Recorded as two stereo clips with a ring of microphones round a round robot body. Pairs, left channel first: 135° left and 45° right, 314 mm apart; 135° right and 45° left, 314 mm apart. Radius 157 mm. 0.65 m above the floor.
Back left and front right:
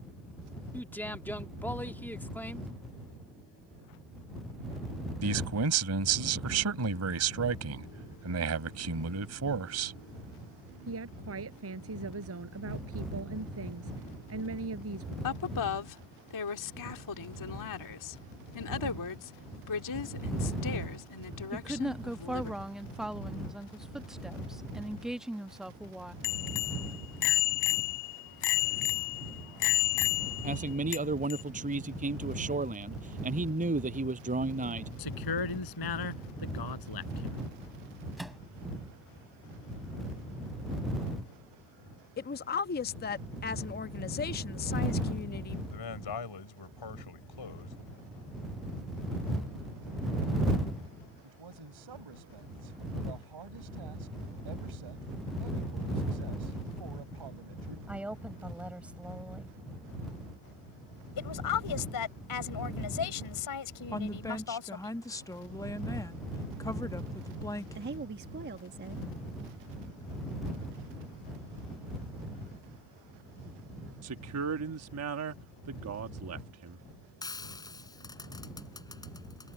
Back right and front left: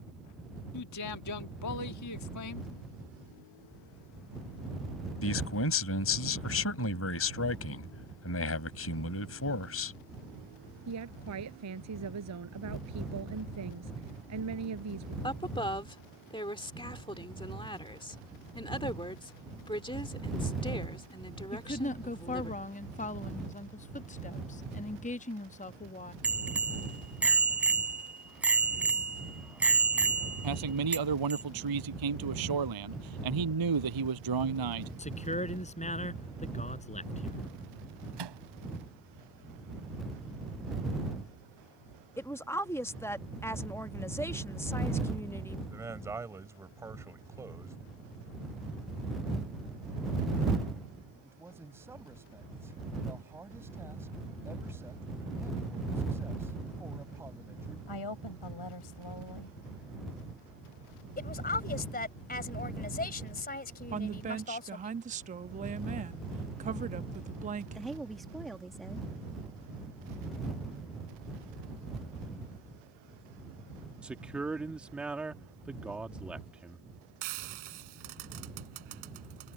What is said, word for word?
You damn young bully, he exclaimed. These coincidences are certainly very striking, and they have a cumulative force. He had quiet fancies of his own about people and things, and many of these were up above. There were scaffoldings and ladders. In other words, bridges and stairs in the direction. He could not go far liberty. wrong in following his uncle's footsteps and engaging himself a while. Passing many other wonderful trees, he came to a shoreland, and he knew that he was drawing nigh. Secured in this manner, the gods left him. It was obvious that, as an organization, the science community... The man's eyelids were partially closed. It was in some respects the hardest task ever set for a parliamentary... I opened the letter slowly. It was obvious that, as an organization, the science community must also... On the bench behind the stove lay a man, covered up with a blanket. The hay will be spoiled, he said. Secured in this manner, the gods left him.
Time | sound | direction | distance
0.7 | a man speaking | 140° right | ?
5.2 | a man speaking | 90° right | ?
10.9 | a woman speaking | 5° left | ?
15.2 | a woman speaking | 150° left | ?
21.5 | a woman speaking | 130° right | ?
26.2 | a bicycle bell | 130° left | ?
30.4 | a man speaking | 20° left | ?
35.0 | a man speaking | 155° left | ?
38.2 | a microwave | 45° left | ?
42.2 | a woman speaking | 150° left | ?
45.7 | a man speaking | 125° left | ?
51.2 | a man speaking | 40° right | ?
57.9 | a woman speaking | 130° right | ?
61.2 | a woman speaking | 160° left | ?
63.9 | a woman speaking | 70° left | ?
67.8 | a woman speaking | 45° right | ?
74.0 | a man speaking | 40° right | ?
77.2 | frying | 55° left | ?